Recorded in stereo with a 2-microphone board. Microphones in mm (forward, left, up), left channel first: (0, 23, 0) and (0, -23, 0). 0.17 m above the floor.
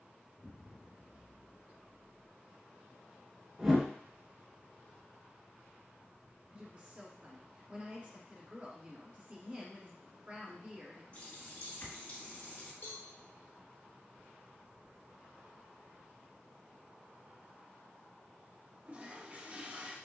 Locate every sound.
0.4 s an explosion: 25° left (ahead or behind), 2.0 m
3.6 s a whoosh: 10° right (ahead or behind), 1.4 m
6.5 s a woman speaking: 30° right (ahead or behind), 1.6 m
11.1 s a running tap: 30° left (ahead or behind), 1.4 m
12.8 s a cowbell: 60° left (ahead or behind), 2 m
18.9 s a toilet flushing: 30° right (ahead or behind), 1.1 m